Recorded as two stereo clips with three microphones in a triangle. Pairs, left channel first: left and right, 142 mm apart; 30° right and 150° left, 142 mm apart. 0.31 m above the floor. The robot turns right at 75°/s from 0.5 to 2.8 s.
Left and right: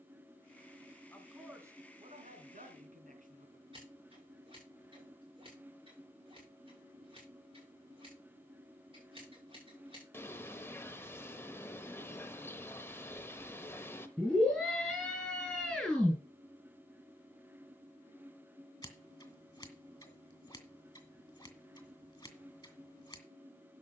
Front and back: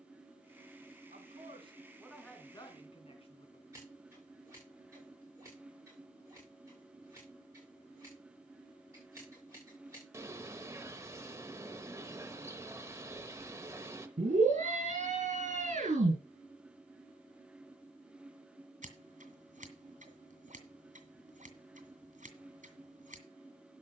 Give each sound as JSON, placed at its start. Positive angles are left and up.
{"t": 1.1, "sound": "a man speaking", "azimuth_deg": 160, "distance_m": 2.5}
{"t": 3.7, "sound": "scissors", "azimuth_deg": -145, "distance_m": 7.5}
{"t": 10.1, "sound": "a bird", "azimuth_deg": 130, "distance_m": 1.0}
{"t": 14.2, "sound": "a scream", "azimuth_deg": 180, "distance_m": 5.5}
{"t": 18.8, "sound": "scissors", "azimuth_deg": 150, "distance_m": 2.0}